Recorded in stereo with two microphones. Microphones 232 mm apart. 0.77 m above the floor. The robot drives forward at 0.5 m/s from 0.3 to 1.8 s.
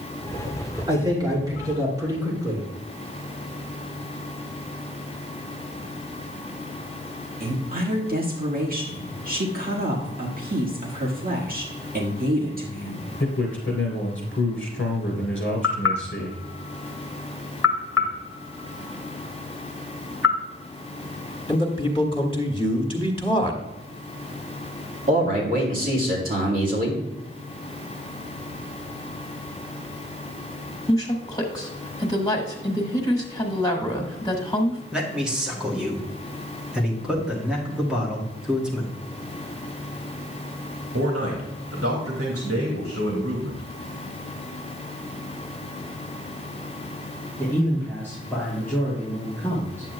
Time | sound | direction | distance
0.9 | a man speaking | 20° right (ahead or behind) | 2 m
7.4 | a woman speaking | 40° right (ahead or behind) | 1.7 m
13.2 | a man speaking | 55° left (ahead or behind) | 3.5 m
15.6 | knocking | 60° left (ahead or behind) | 1.9 m
21.5 | a man speaking | 20° left (ahead or behind) | 1.5 m
25.1 | a man speaking | 35° right (ahead or behind) | 2.5 m
30.9 | a woman speaking | 15° left (ahead or behind) | 1.3 m
34.9 | a man speaking | 5° right (ahead or behind) | 2 m
40.9 | a man speaking | 70° right (ahead or behind) | 1.9 m
47.4 | a man speaking | 10° left (ahead or behind) | 2.5 m